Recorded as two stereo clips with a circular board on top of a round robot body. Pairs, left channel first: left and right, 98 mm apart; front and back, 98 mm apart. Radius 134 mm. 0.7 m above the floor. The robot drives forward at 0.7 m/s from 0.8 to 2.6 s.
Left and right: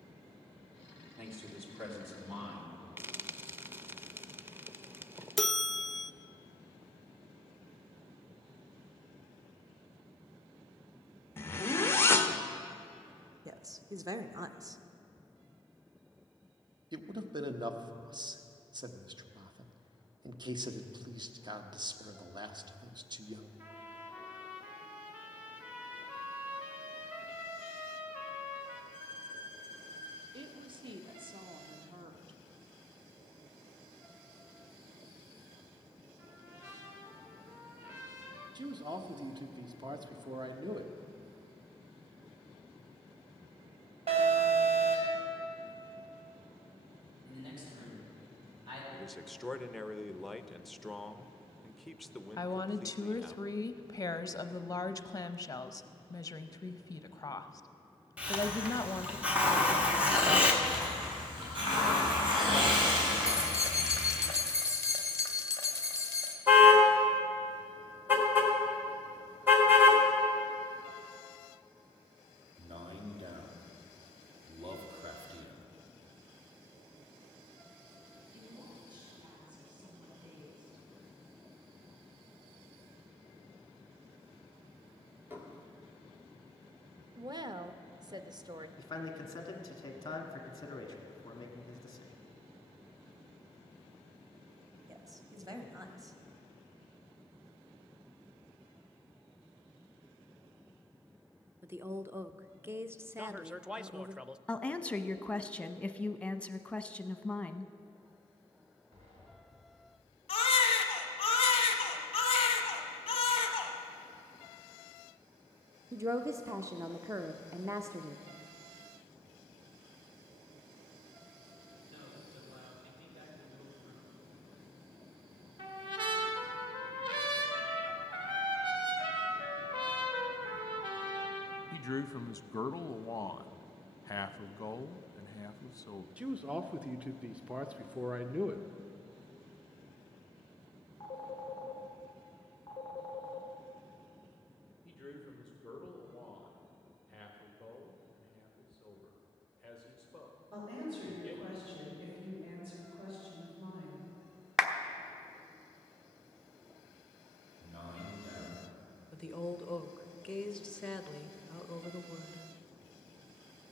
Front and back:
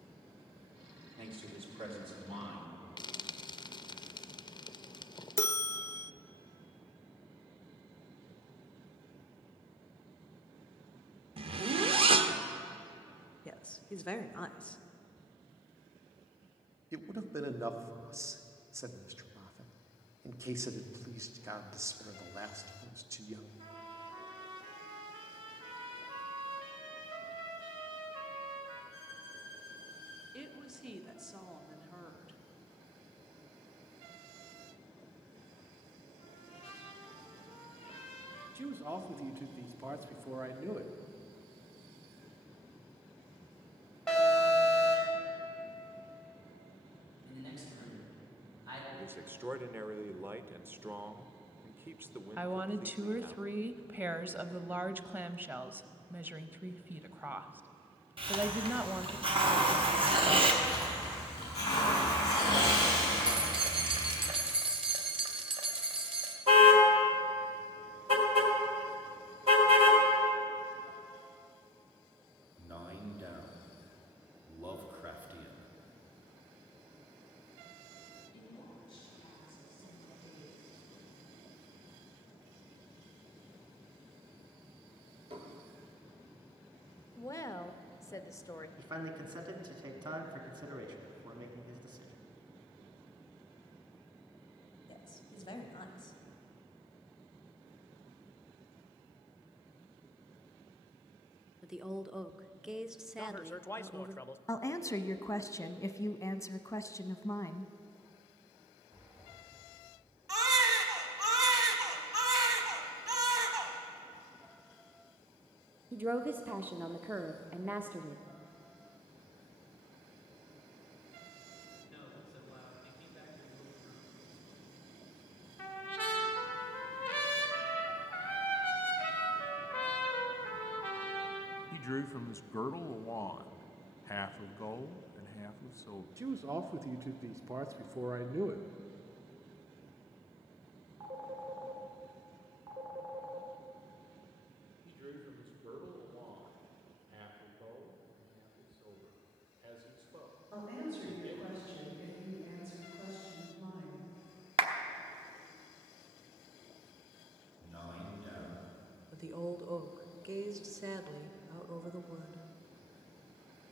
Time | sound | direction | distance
1.2 | a man speaking | 155° right | 2.5 m
3.0 | frying | 25° right | 0.5 m
5.4 | a bell | 5° left | 0.5 m
11.4 | a zipper | 155° left | 0.7 m
13.4 | a woman speaking | 70° right | 0.8 m
16.9 | a man speaking | 125° right | 0.9 m
23.6 | a trumpet | 165° right | 1.7 m
28.9 | a violin | 90° right | 5 m
30.3 | a woman speaking | 95° right | 1.2 m
36.2 | a trumpet | 25° right | 1.9 m
38.5 | a man speaking | 120° right | 1.0 m
44.1 | an alarm | 85° right | 3 m
47.2 | a man speaking | 135° right | 5.5 m
48.9 | a man speaking | 175° left | 0.8 m
52.4 | a woman speaking | 120° left | 0.8 m
58.2 | a hiss | 165° right | 1.6 m
60.6 | a hiss | 55° right | 4 m
63.3 | keys jangling | 150° left | 1.2 m
66.5 | a car horn | 160° right | 2 m
72.6 | a man speaking | 110° right | 2 m
78.3 | a woman speaking | 45° right | 5 m
85.3 | dishes clattering | 160° right | 1.5 m
87.2 | a woman speaking | 55° right | 0.8 m
88.8 | a man speaking | 140° left | 1.7 m
94.9 | a woman speaking | 40° right | 1.5 m
101.6 | a woman speaking | 105° right | 0.7 m
103.2 | a man speaking | 20° right | 0.6 m
104.5 | a woman speaking | 20° left | 0.8 m
108.9 | a sliding door | 105° right | 3 m
110.3 | a baby crying | 125° left | 0.8 m
115.9 | a woman speaking | 125° right | 0.7 m
121.8 | a man speaking | 85° right | 4 m
125.6 | a trumpet | 65° right | 2.0 m
131.7 | a man speaking | 50° left | 0.6 m
136.2 | a man speaking | 155° right | 0.7 m
141.0 | a phone ringing | 135° left | 1.5 m
144.8 | a man speaking | 170° left | 1.4 m
150.5 | a woman speaking | 115° right | 4.5 m
154.6 | a clap | 175° right | 1.0 m
157.6 | a man speaking | 105° right | 6 m
159.1 | a woman speaking | 165° left | 1.2 m